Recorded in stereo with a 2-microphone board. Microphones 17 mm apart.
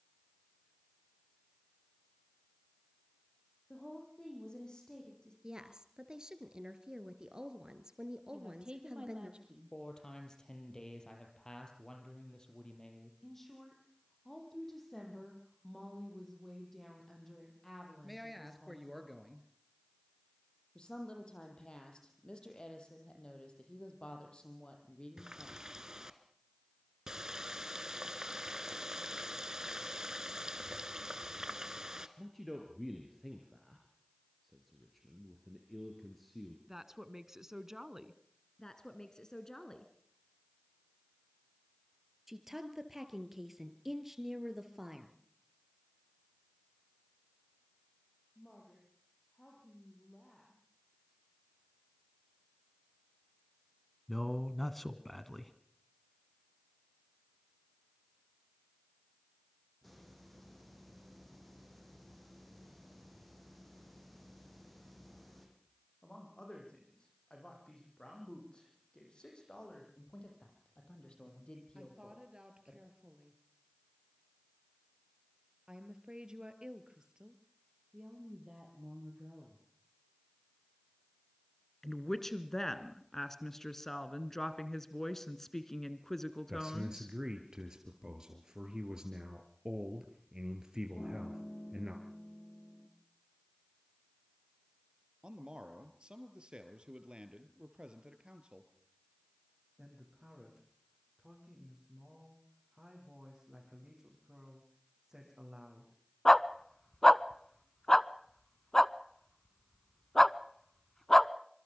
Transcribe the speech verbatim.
Yes, but they shouldn't interfere with the old ones when the old ones taken have my been the. lunch four times ten days I have passed wandering this woody maze. In short, all through December, Molly was weighed down under an May avalanche I of ask where you are responsibility. going? For some little time past, Mister Edison had noticed that he was bothered somewhat in reading the chemistry. Bet you don't really think that, said Sir Richmond with an ill-concealed. That's what makes it so jolly. That's what makes it so jolly. She tugged the packing case an inch nearer the fire. Margaret, how can you laugh? No, not so badly. Among other things, I bought these brown boots, gave six dollars. In point of fact, a thunderstorm did I peal thought forth, it out but carefully. I am afraid you are ill, Crystal. We all knew that long ago. And which of them? Asked Mister Salvin, dropping his voice and speaking in quizzical tones. Decimus agreed to his proposal, for he was now old and in feeble health, and not. On the morrow, some of the sailors who had landed were present at a council. Then the parrot, talking in a small, high voice like a little girl, said aloud,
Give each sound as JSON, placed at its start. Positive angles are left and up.
{"t": 3.7, "sound": "a woman speaking", "side_deg": 50, "distance_m": 6.0}
{"t": 5.4, "sound": "a woman speaking", "side_deg": -45, "distance_m": 2.0}
{"t": 8.3, "sound": "a woman speaking", "side_deg": -75, "distance_m": 4.0}
{"t": 9.7, "sound": "a man speaking", "side_deg": 45, "distance_m": 5.0}
{"t": 13.2, "sound": "a woman speaking", "side_deg": 20, "distance_m": 6.5}
{"t": 18.0, "sound": "a man speaking", "side_deg": 0, "distance_m": 2.5}
{"t": 20.8, "sound": "a woman speaking", "side_deg": 65, "distance_m": 5.5}
{"t": 25.2, "sound": "a running tap", "side_deg": -35, "distance_m": 1.4}
{"t": 32.2, "sound": "a man speaking", "side_deg": 5, "distance_m": 3.0}
{"t": 36.7, "sound": "a woman speaking", "side_deg": -25, "distance_m": 1.4}
{"t": 38.6, "sound": "a woman speaking", "side_deg": 40, "distance_m": 1.7}
{"t": 42.3, "sound": "a woman speaking", "side_deg": -15, "distance_m": 2.5}
{"t": 48.4, "sound": "a woman speaking", "side_deg": 70, "distance_m": 6.0}
{"t": 54.1, "sound": "a man speaking", "side_deg": 10, "distance_m": 1.5}
{"t": 59.8, "sound": "a hiss", "side_deg": 10, "distance_m": 5.5}
{"t": 66.0, "sound": "a man speaking", "side_deg": 60, "distance_m": 9.0}
{"t": 70.0, "sound": "a man speaking", "side_deg": 75, "distance_m": 6.0}
{"t": 71.8, "sound": "a woman speaking", "side_deg": -50, "distance_m": 3.5}
{"t": 75.7, "sound": "a woman speaking", "side_deg": -50, "distance_m": 2.5}
{"t": 77.9, "sound": "a woman speaking", "side_deg": -35, "distance_m": 4.5}
{"t": 81.8, "sound": "a woman speaking", "side_deg": 20, "distance_m": 1.7}
{"t": 86.5, "sound": "a man speaking", "side_deg": -40, "distance_m": 2.5}
{"t": 91.0, "sound": "a piano", "side_deg": 60, "distance_m": 3.5}
{"t": 95.2, "sound": "a man speaking", "side_deg": -70, "distance_m": 3.0}
{"t": 99.8, "sound": "a man speaking", "side_deg": -25, "distance_m": 7.5}
{"t": 106.2, "sound": "a dog barking", "side_deg": 25, "distance_m": 0.6}